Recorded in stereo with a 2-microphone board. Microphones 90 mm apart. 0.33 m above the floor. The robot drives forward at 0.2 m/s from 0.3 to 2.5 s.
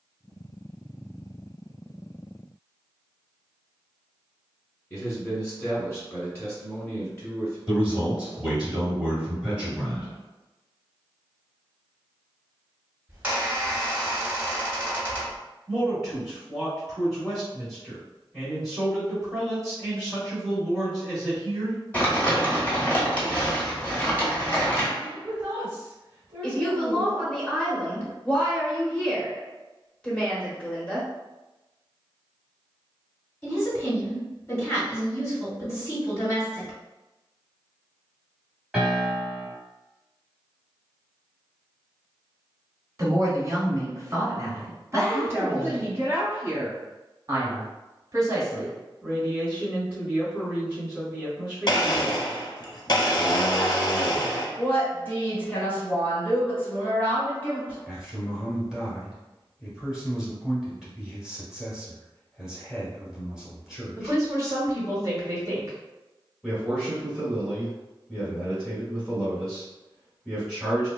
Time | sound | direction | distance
4.9 | a man speaking | 30° left (ahead or behind) | 1.3 m
7.7 | a man speaking | 15° right (ahead or behind) | 1.8 m
13.1 | a squeak | 20° right (ahead or behind) | 1.5 m
15.7 | a man speaking | centre (ahead or behind) | 1.7 m
21.9 | crumpling | 20° left (ahead or behind) | 1.1 m
25.0 | a woman speaking | 30° right (ahead or behind) | 0.9 m
26.4 | a woman speaking | 10° left (ahead or behind) | 0.9 m
33.4 | a woman speaking | 30° left (ahead or behind) | 1.6 m
38.7 | a piano | 10° right (ahead or behind) | 1.5 m
43.0 | a woman speaking | 35° right (ahead or behind) | 1.2 m
44.9 | a woman speaking | 25° right (ahead or behind) | 1.4 m
47.3 | a man speaking | 40° right (ahead or behind) | 1.1 m
49.0 | a woman speaking | 15° right (ahead or behind) | 1.3 m
51.7 | a blender | 55° left (ahead or behind) | 0.8 m
54.6 | a woman speaking | 20° left (ahead or behind) | 1.1 m
57.9 | a man speaking | 5° right (ahead or behind) | 1.3 m
64.0 | a woman speaking | 35° right (ahead or behind) | 1.4 m
66.4 | a man speaking | 5° left (ahead or behind) | 1.4 m